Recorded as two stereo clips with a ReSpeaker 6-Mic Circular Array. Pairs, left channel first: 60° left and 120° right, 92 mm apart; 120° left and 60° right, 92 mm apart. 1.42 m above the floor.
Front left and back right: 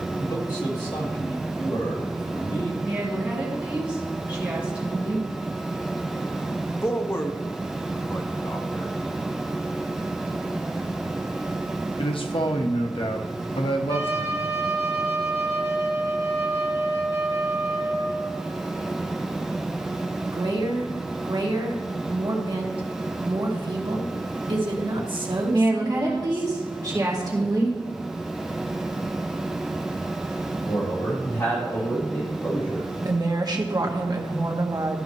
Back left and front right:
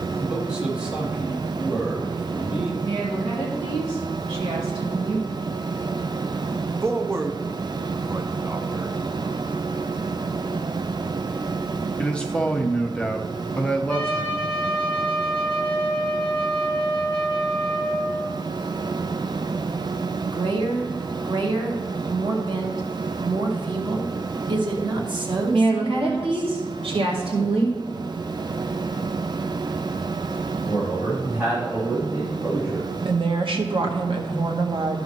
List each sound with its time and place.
0.2 s a man speaking: 20° left, 2 m
2.8 s a woman speaking: 50° right, 1.9 m
6.8 s a man speaking: straight ahead, 0.6 m
12.0 s a man speaking: 40° left, 0.8 m
13.9 s a trumpet: 75° right, 2.5 m
20.3 s a woman speaking: 95° right, 1.5 m
25.5 s a woman speaking: 75° right, 2 m
30.7 s a man speaking: 10° left, 2.5 m
33.0 s a woman speaking: 80° right, 1.1 m